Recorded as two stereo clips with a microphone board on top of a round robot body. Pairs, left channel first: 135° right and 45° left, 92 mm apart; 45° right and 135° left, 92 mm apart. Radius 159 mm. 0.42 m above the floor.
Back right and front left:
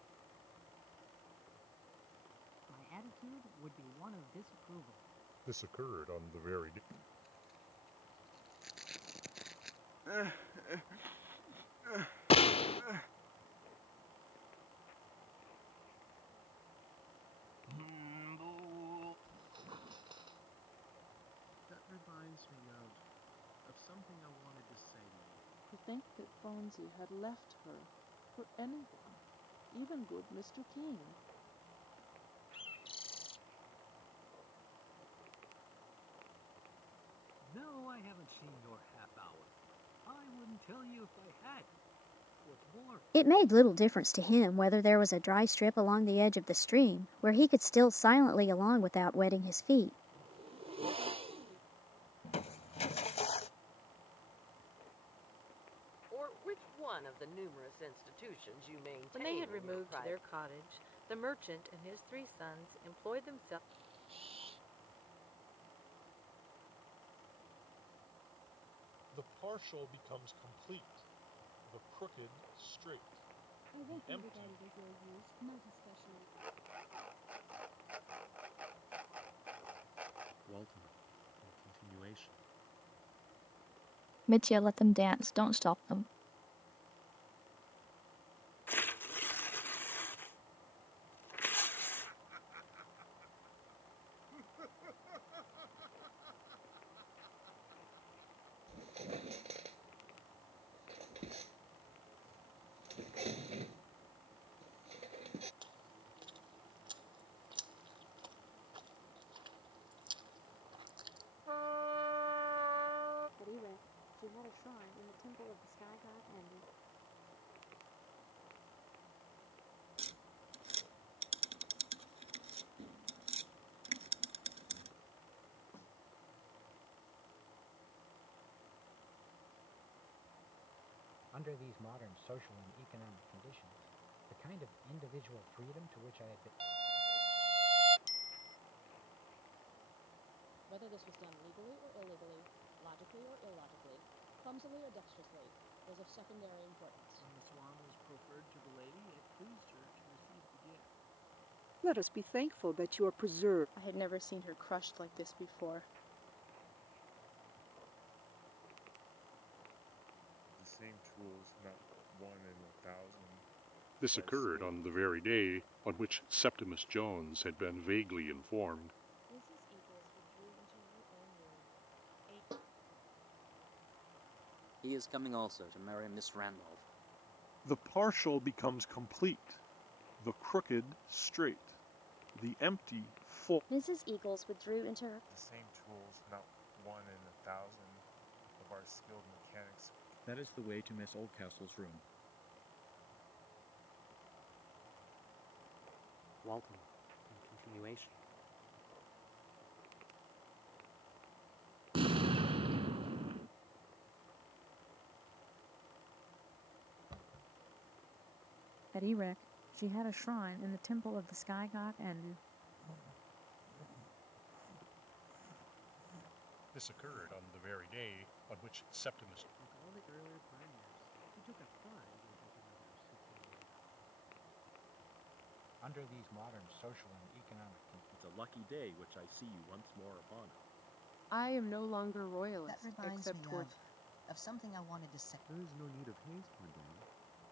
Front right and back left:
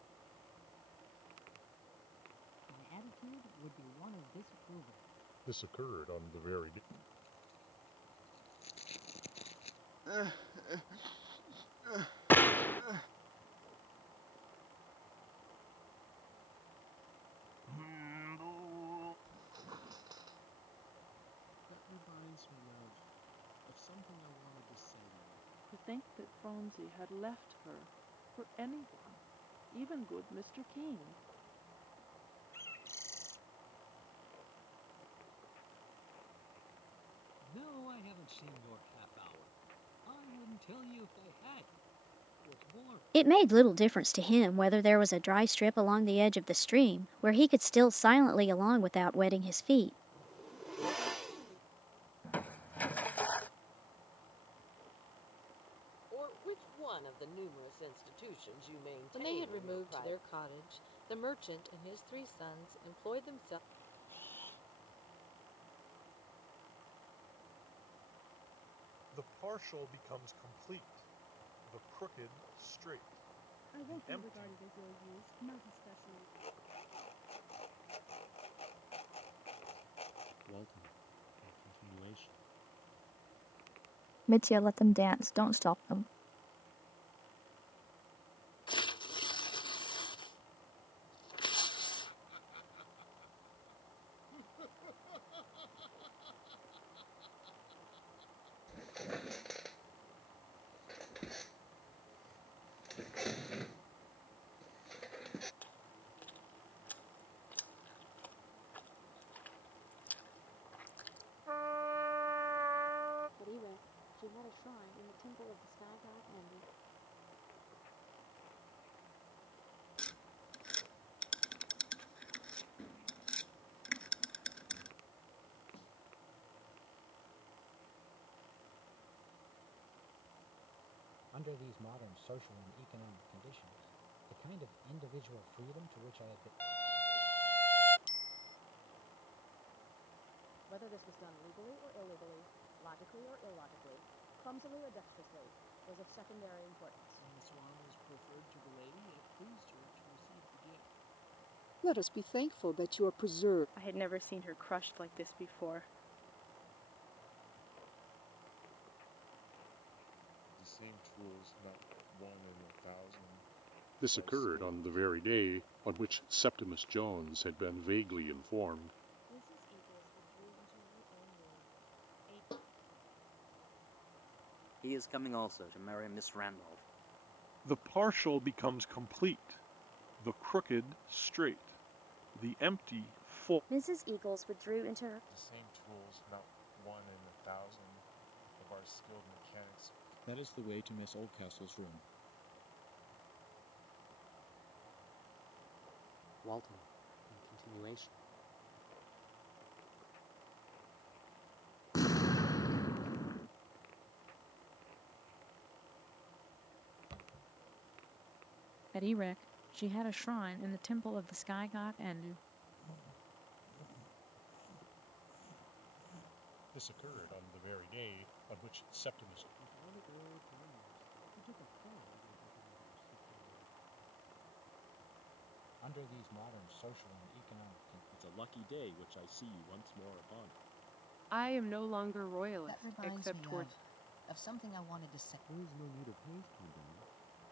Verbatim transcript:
My attitude would be one of disapproval. This occurred on the very day. That reminds me of, of something I wanted to say to you. To think that Fonzie had left her for anyone, even good Mister King. No, I haven't seen your half hour. I wouldn't tell you if I had. It made little difference to him whether there was a dry strip along the edge of the stream, where he could steal silently along without wetting his feet. Or which one of the numerous institutions you maintain. When they had removed to their cottage, the merchant and his three sons employed themselves. The partial becomes complete. The crooked, straight. I want the empty. Everybody that you're used, most especially. Welcome. A continuation. Mitya, let them dance. Don't stop them. She had a shrine in the temple of the sky god Andy. Under these modern social and economic conditions, the kind of individual freedom to which I have been... Whether this was done legally or illegally, logically or illogically, clumsily or dexterously, was of secondary importance. And the swan was preferred to the lady who had pleased her to receive the gift. Let us be thankful that you are preserved. I had never seen her crushed like this before. The same tools, not one in a thousand. This occurred on the very day on which Septimus Jones had been vaguely informed. He is coming also to marry Miss Randolph. The partial becomes complete. The crooked, straight. The empty, full. Missus Eagles withdrew into her... The same tools, not one in a thousand, of our skilled mechanics. That is the way to Miss Oldcastle's room. Walton, in continuation. At Erech, she had a shrine in the temple of the sky god Andu. This occurred on the very day on which Septimus... With all the earlier pioneers, she took a pride in taking the Under these modern social and economic conditions. It's a lucky day which I see you once more upon it. I am no longer royalist, that reminds except me towards... Of, of something I wanted to say. There is no need of haste, madame.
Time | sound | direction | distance
2.7 | a man speaking | 35° right | ?
5.5 | a man speaking | 10° right | ?
6.9 | tape being pulled | 40° right | ?
10.1 | crying | 110° left | ?
12.3 | a gunshot | 115° right | ?
17.7 | singing | 70° left | ?
19.2 | a squeak | 85° left | ?
21.7 | a man speaking | 60° right | ?
25.7 | a woman speaking | 155° right | ?
32.5 | a bird | 110° right | ?
37.4 | a man speaking | 65° right | ?
43.1 | a woman speaking | 140° right | ?
50.1 | a zipper | 50° left | ?
52.2 | crushing | 120° right | ?
56.1 | a woman speaking | 60° right | ?
59.1 | a woman speaking | 25° right | ?
63.7 | a camera shutter | 25° left | ?
69.1 | a man speaking | 80° left | ?
73.7 | a woman speaking | 20° left | ?
76.4 | an alarm clock | 30° right | ?
80.5 | a man speaking | 40° right | ?
84.3 | a woman speaking | 65° right | ?
88.7 | tearing paper | 70° right | ?
92.0 | laughter | 15° right | ?
98.7 | a squeak | 40° left | ?
105.6 | chewing | 25° left | ?
111.5 | a trumpet | 75° left | ?
113.4 | a woman speaking | 80° right | ?
120.0 | tapping | 35° left | ?
125.7 | a snare drum | 65° right | ?
131.3 | a man speaking | 120° left | ?
136.6 | a violin | 25° left | ?
138.1 | a bicycle bell | 85° right | ?
140.7 | a woman speaking | 20° left | ?
147.2 | a man speaking | 25° right | ?
151.8 | a woman speaking | 25° right | ?
153.8 | a woman speaking | 110° right | ?
160.6 | a man speaking | 20° right | ?
164.0 | a man speaking | 120° left | ?
169.3 | a woman speaking | 45° right | ?
172.5 | a snare drum | 5° right | ?
174.8 | a man speaking | 10° left | ?
177.7 | a man speaking | 175° right | ?
183.7 | a woman speaking | 170° right | ?
185.3 | a man speaking | 15° right | ?
190.3 | a man speaking | 65° right | ?
196.4 | a man speaking | 75° right | ?
201.9 | an explosion | 10° left | ?
207.1 | a cupboard door | 90° left | ?
208.9 | a woman speaking | 50° left | ?
212.7 | a whoosh | 25° right | ?
216.7 | a man speaking | 50° right | ?
219.6 | a man speaking | 50° right | ?
225.8 | a man speaking | 30° right | ?
228.1 | a man speaking | 25° right | ?
231.3 | a woman speaking | 155° right | ?
232.7 | a man speaking | 85° right | ?
235.5 | a man speaking | 45° right | ?